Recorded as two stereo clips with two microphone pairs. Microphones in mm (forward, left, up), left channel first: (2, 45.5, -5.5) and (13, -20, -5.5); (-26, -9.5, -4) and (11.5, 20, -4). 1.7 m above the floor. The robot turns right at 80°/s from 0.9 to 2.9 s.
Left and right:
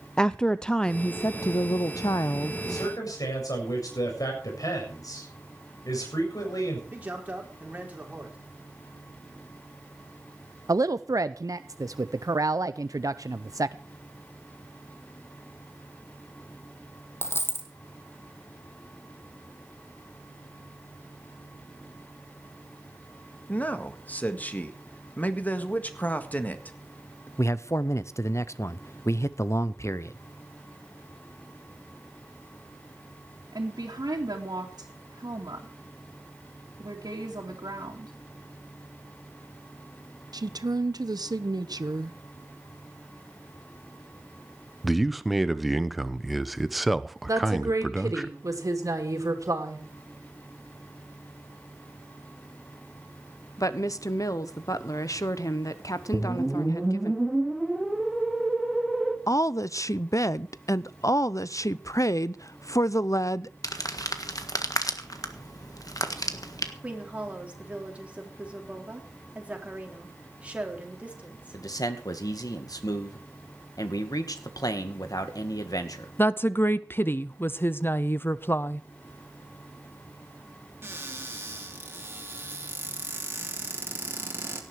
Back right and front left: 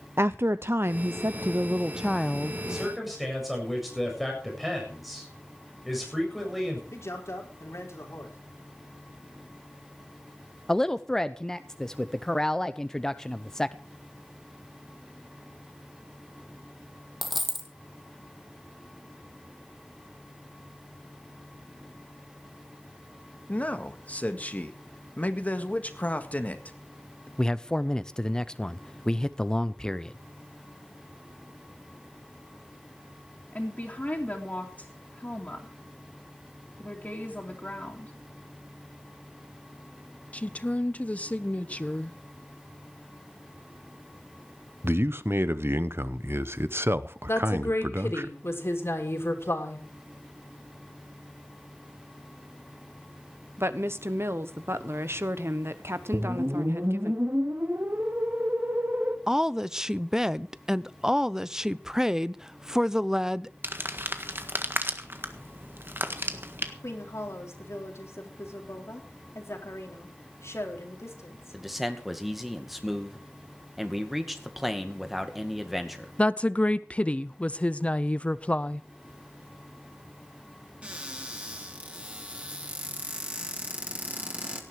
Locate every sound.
0.2 s a woman speaking: 25° left, 0.5 m; by 2.5 s 155° left, 0.5 m
2.6 s a man speaking: 105° left, 7.5 m; by 6.8 s 130° left, 7.5 m
6.9 s a man speaking: 150° right, 4.5 m
10.7 s a woman speaking: 65° right, 0.6 m
17.2 s a dropped coin: 130° left, 2.5 m
23.5 s a man speaking: 165° left, 1.7 m
27.4 s a man speaking: 145° left, 0.8 m
33.5 s a woman speaking: 85° right, 2.5 m
40.3 s a woman speaking: 85° right, 1.0 m
44.8 s a man speaking: 10° left, 0.9 m
47.3 s a woman speaking: 115° right, 3.5 m
53.6 s a woman speaking: 65° left, 1.2 m
56.1 s a whoosh: 5° left, 1.6 m
59.3 s a woman speaking: 115° left, 0.5 m
63.6 s crumpling: 75° left, 1.6 m
66.8 s a woman speaking: 150° right, 3.5 m
71.5 s a man speaking: 125° left, 2 m
76.2 s a woman speaking: 155° left, 0.6 m
80.8 s a cupboard door: 25° right, 3 m